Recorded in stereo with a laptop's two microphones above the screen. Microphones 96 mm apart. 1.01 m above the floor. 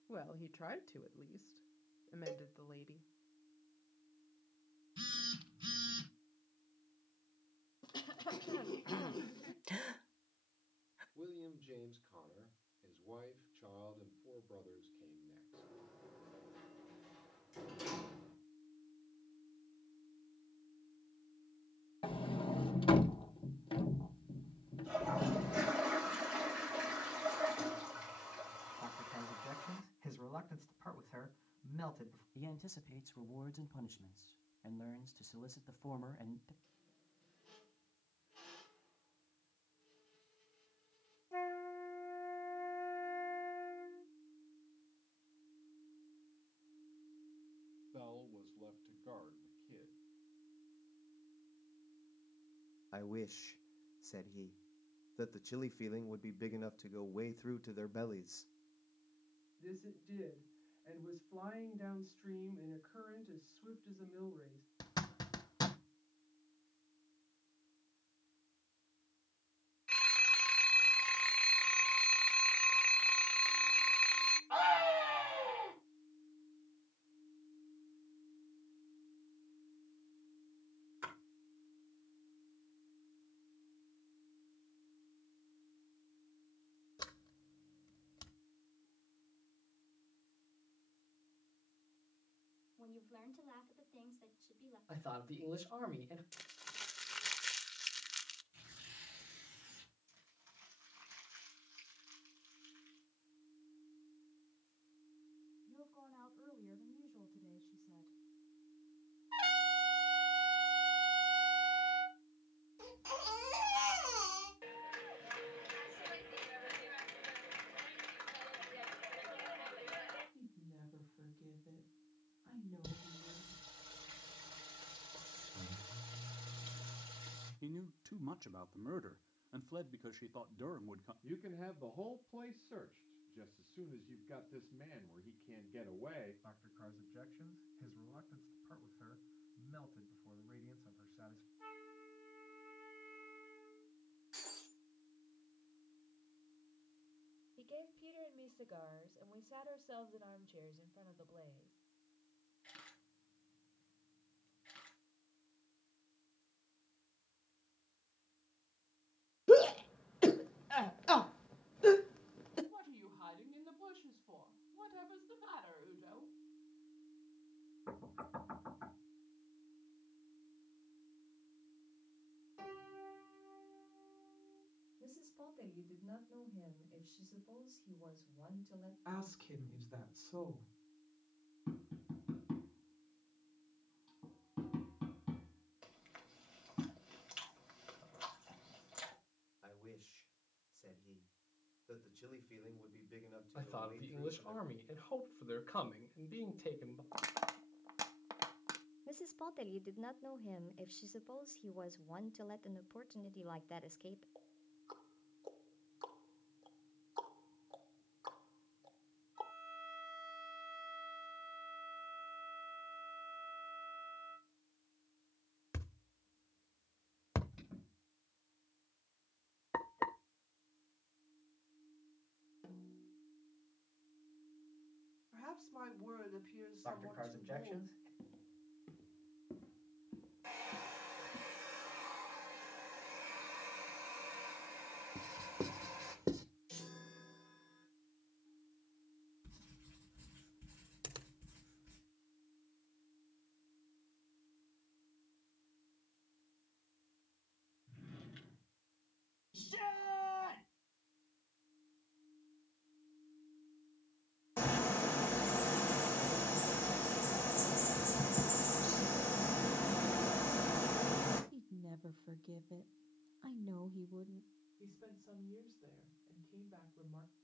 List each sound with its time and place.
0.1 s a woman speaking: 30° left (ahead or behind), 0.7 m
2.3 s a cowbell: 40° right (ahead or behind), 1.0 m
5.0 s a phone buzzing: 60° right (ahead or behind), 1.7 m
7.8 s throat clearing: 50° left (ahead or behind), 0.5 m
9.6 s a gasp: 10° right (ahead or behind), 1.0 m
11.2 s a man speaking: 15° right (ahead or behind), 1.9 m
15.5 s a sliding door: 5° right (ahead or behind), 3 m
22.0 s a sliding door: 65° left (ahead or behind), 0.7 m
24.8 s a toilet flushing: 10° right (ahead or behind), 5 m
28.8 s a man speaking: 5° right (ahead or behind), 8.5 m
32.4 s a man speaking: 30° left (ahead or behind), 1.0 m
36.6 s a squeak: 5° left (ahead or behind), 4 m
41.3 s a flute: 25° left (ahead or behind), 0.7 m
47.9 s a man speaking: 75° right (ahead or behind), 1.7 m
52.9 s a man speaking: 35° left (ahead or behind), 0.6 m
59.6 s a woman speaking: 20° right (ahead or behind), 4.5 m
64.8 s a zipper: 45° left (ahead or behind), 0.7 m
69.9 s a phone ringing: 10° left (ahead or behind), 0.7 m
74.5 s a scream: 20° right (ahead or behind), 3.5 m
81.0 s a splash: 20° right (ahead or behind), 2.5 m
87.0 s a sliding door: 45° left (ahead or behind), 1.0 m
92.8 s a woman speaking: 10° right (ahead or behind), 8.5 m
94.9 s a man speaking: 25° right (ahead or behind), 2 m
96.3 s crumpling: centre (ahead or behind), 0.7 m
98.5 s tearing paper: 20° right (ahead or behind), 6.5 m
100.1 s crumpling: 30° right (ahead or behind), 4.5 m
105.7 s a woman speaking: 5° left (ahead or behind), 7 m
109.3 s a trumpet: 70° right (ahead or behind), 2.5 m
112.8 s a baby crying: 30° right (ahead or behind), 3.5 m
114.6 s a clap: 20° right (ahead or behind), 4 m
120.3 s a woman speaking: 20° right (ahead or behind), 3.5 m
122.8 s singing: 65° right (ahead or behind), 2 m
127.6 s a man speaking: 40° right (ahead or behind), 0.8 m
131.2 s a man speaking: 15° right (ahead or behind), 1.0 m
136.4 s a man speaking: 10° right (ahead or behind), 9 m
141.6 s a flute: 15° right (ahead or behind), 6 m
144.3 s breaking glass: 5° right (ahead or behind), 6.5 m
147.6 s a woman speaking: 65° right (ahead or behind), 1.7 m
152.6 s a camera shutter: 10° left (ahead or behind), 3 m
159.5 s a shout: 10° left (ahead or behind), 0.8 m
162.7 s a woman speaking: 65° right (ahead or behind), 2.5 m
167.9 s knocking: 15° right (ahead or behind), 8.5 m
172.6 s a piano: 20° right (ahead or behind), 6 m
175.0 s a woman speaking: 20° right (ahead or behind), 4 m
179.1 s a woman speaking: 20° right (ahead or behind), 3.5 m
181.7 s tapping: centre (ahead or behind), 6 m
185.8 s chewing: 10° right (ahead or behind), 2.5 m
189.6 s a man speaking: 10° right (ahead or behind), 4.5 m
193.6 s a man speaking: 25° left (ahead or behind), 1.5 m
197.1 s crushing: 35° right (ahead or behind), 0.5 m
199.1 s a woman speaking: 10° left (ahead or behind), 0.8 m
204.3 s ticking: 50° right (ahead or behind), 1.4 m
209.3 s a violin: 10° right (ahead or behind), 7 m
215.7 s a thud: 30° left (ahead or behind), 0.9 m
217.5 s an alarm: 5° right (ahead or behind), 5.5 m
219.7 s frying: 25° left (ahead or behind), 0.5 m
222.6 s a snare drum: 5° left (ahead or behind), 1.8 m
225.3 s a woman speaking: 10° right (ahead or behind), 3 m
226.8 s a man speaking: 20° right (ahead or behind), 4.5 m
228.2 s footsteps: 5° left (ahead or behind), 1.3 m; by 231.4 s 30° left (ahead or behind), 1.5 m
230.4 s a hair dryer: 25° right (ahead or behind), 2.5 m
235.2 s writing: 35° right (ahead or behind), 1.1 m
236.7 s a chime: 5° left (ahead or behind), 5 m
239.4 s writing: 25° right (ahead or behind), 4.5 m
241.0 s a finger snap: 50° right (ahead or behind), 1.2 m
247.9 s a drawer: centre (ahead or behind), 6 m
249.5 s a shout: 60° left (ahead or behind), 0.9 m
254.6 s a bird: 25° left (ahead or behind), 1.7 m
261.5 s a woman speaking: 55° right (ahead or behind), 0.6 m
264.8 s a woman speaking: 45° right (ahead or behind), 3 m